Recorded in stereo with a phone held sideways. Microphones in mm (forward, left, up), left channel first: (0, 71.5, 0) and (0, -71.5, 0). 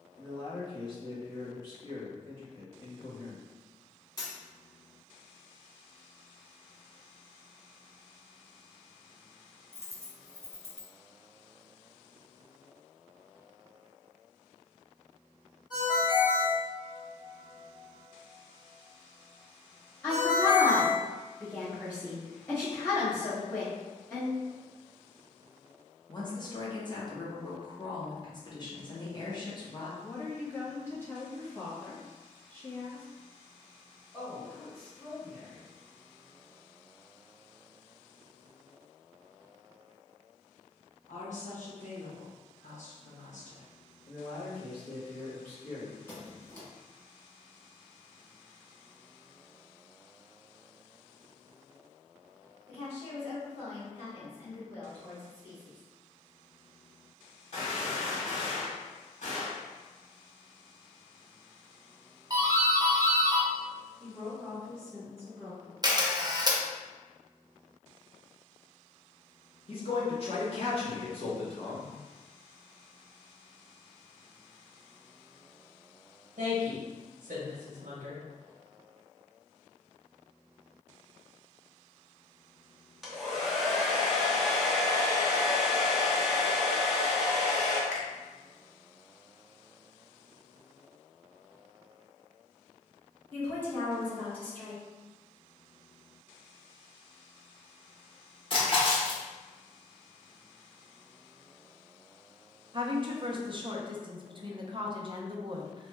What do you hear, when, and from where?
0.2 s a man speaking: 30° left (ahead or behind), 1.3 m
4.2 s a dropped coin: 30° left (ahead or behind), 1.1 m
9.7 s a dropped coin: 55° right (ahead or behind), 0.8 m
15.7 s a ringtone: 35° left (ahead or behind), 1.7 m
20.0 s a woman speaking: 10° left (ahead or behind), 1.5 m
26.1 s a woman speaking: 35° left (ahead or behind), 0.9 m
30.0 s a woman speaking: 15° left (ahead or behind), 1.0 m
34.1 s a man speaking: 20° left (ahead or behind), 1.9 m
41.1 s a woman speaking: 65° left (ahead or behind), 1.2 m
44.1 s a man speaking: 15° left (ahead or behind), 1.6 m
46.1 s a squeak: 15° left (ahead or behind), 1.1 m
52.7 s a woman speaking: 50° left (ahead or behind), 1.9 m
57.5 s a gunshot: 60° left (ahead or behind), 1.4 m
62.3 s a doorbell: 25° right (ahead or behind), 0.7 m
64.0 s a woman speaking: 20° left (ahead or behind), 1.7 m
65.8 s a camera shutter: 30° right (ahead or behind), 0.5 m
69.7 s a man speaking: 45° left (ahead or behind), 0.9 m
76.4 s a woman speaking: 85° right, 0.8 m
83.0 s a hair dryer: centre (ahead or behind), 0.8 m
87.9 s a finger snap: 60° left (ahead or behind), 0.7 m
93.3 s a woman speaking: 15° left (ahead or behind), 1.2 m
98.5 s a splash: 40° left (ahead or behind), 0.9 m
102.7 s a woman speaking: 35° right (ahead or behind), 0.5 m